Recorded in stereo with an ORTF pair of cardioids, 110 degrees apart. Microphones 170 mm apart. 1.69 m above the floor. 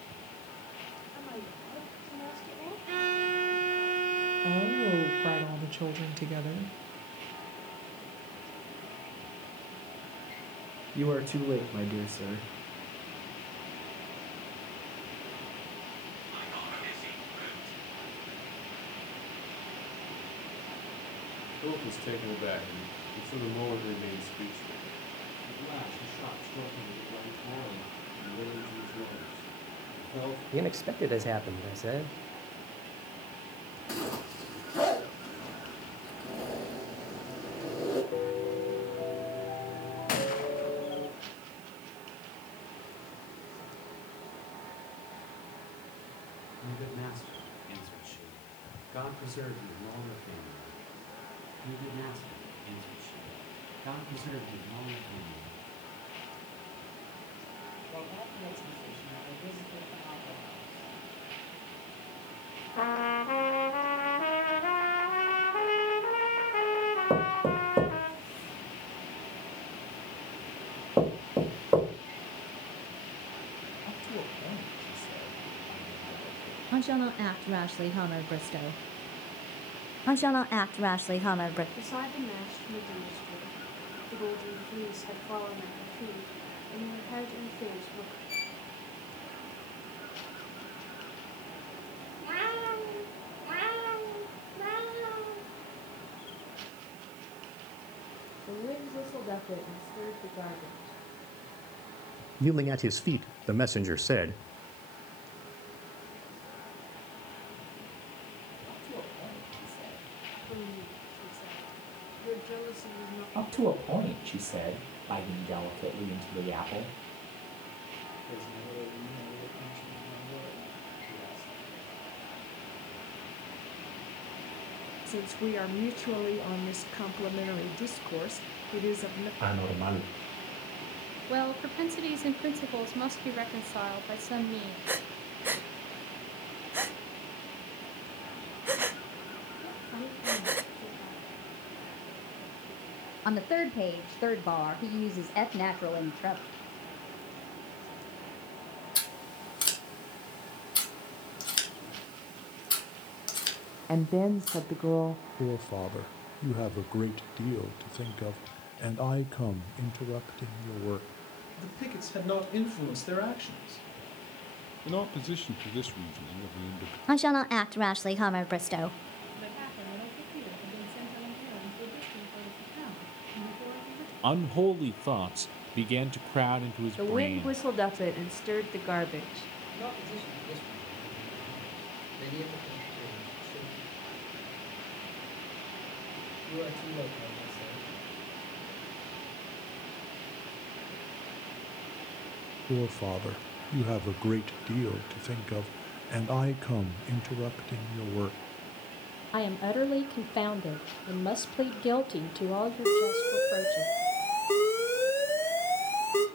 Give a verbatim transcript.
Oh, cried all the children together. You are too late, my dear sir. Philip was taken aback and for the moment remained speechless. At last, the shot struck him with the right arm and went into his lungs. The unexpected has happened, I said. My good master, answered she, God preserve you and all your family. My good master, answered she, God preserve you and all your family. Well, that next decision, I visited the opera Up to a point, she said. I shall not act rashly, Honor Bristow. I shall not act rashly, Honor Bristow. Beside the mast he administered, the golden fleece had fallen at her feet, and her head and face were the wind whistled up it and stirred the garden. Kneeling at his feet, the messenger said, Up to a point, she said, biting delicately into the apple. There's no way you know what function in my world, she asked. Since we are mutually on this complimentary discourse, it is of no... Anormal. Well, propensities and principles must be reconciled by some means. On the third page, third bar, he uses F natural in trouble. And then said the girl, Poor father, you have a great deal to think of, and I come interrupting your work. The pickets had not influenced their actions. In opposition to this reasoning of the independent... I shall not act rashly, Honor Bristow. Unholy thoughts began to crowd into his the brain. The wind whistled up it and stirred the garbage. In opposition to this reasoning, many of the conspirators should be. You are too late, I must say. Poor father, you have a great deal to think of, and I come interrupting your work. I am utterly confounded and must plead guilty to all your just reproaches.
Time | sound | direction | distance
1.1 | a woman speaking | 15° left | 6 m
2.9 | a violin | 50° right | 0.8 m
4.4 | a woman speaking | 45° right | 1.3 m
10.9 | a man speaking | 10° right | 1.9 m
16.3 | whispering | 70° right | 2 m
21.6 | a man speaking | 45° left | 3 m
25.5 | a man speaking | 50° left | 3.5 m
30.5 | a man speaking | 20° right | 1.1 m
33.9 | a zipper | 15° left | 5.5 m
38.1 | a piano | 65° left | 1.7 m
40.1 | a gunshot | 55° left | 1.0 m
46.6 | a man speaking | 60° left | 4 m
51.6 | a man speaking | 65° right | 4 m
57.9 | a woman speaking | 10° left | 5.5 m
62.8 | a trumpet | 50° left | 1.3 m
67.1 | knocking | 10° right | 4 m
73.8 | a man speaking | 55° left | 2 m
76.7 | a woman speaking | 65° right | 0.6 m
80.1 | a woman speaking | 15° left | 0.7 m
81.8 | a woman speaking | 20° left | 3 m
88.3 | a violin | 30° left | 4 m
92.2 | a cat meowing | 55° right | 4 m
98.5 | a woman speaking | 25° left | 1.8 m
102.4 | a man speaking | 20° right | 0.6 m
108.7 | a man speaking | 30° left | 4.5 m
110.5 | a woman speaking | 60° left | 2 m
113.3 | a man speaking | 35° right | 2.5 m
118.2 | a man speaking | 60° left | 5 m
125.1 | a woman speaking | 65° left | 0.8 m
129.4 | a man speaking | 65° right | 1.2 m
131.3 | a woman speaking | 60° right | 1.1 m
134.9 | breathing | 10° right | 0.7 m
139.6 | a woman speaking | 45° left | 3 m
143.2 | a woman speaking | 55° left | 0.5 m
148.9 | scissors | 25° left | 2.5 m
153.9 | a woman speaking | 5° left | 0.7 m
155.4 | a man speaking | 30° left | 0.6 m
161.6 | a man speaking | 65° left | 3 m
164.8 | a man speaking | 35° left | 1.0 m
167.1 | a woman speaking | 5° left | 0.7 m
169.4 | a woman speaking | 50° right | 2.5 m
174.2 | a man speaking | 35° right | 0.5 m
177.0 | a woman speaking | 5° left | 1.2 m
179.7 | a man speaking | 20° left | 6 m
186.5 | a man speaking | 10° left | 6 m
192.7 | a man speaking | straight ahead | 0.5 m
199.3 | a woman speaking | 25° left | 1.3 m
202.8 | an alarm | 15° left | 1.6 m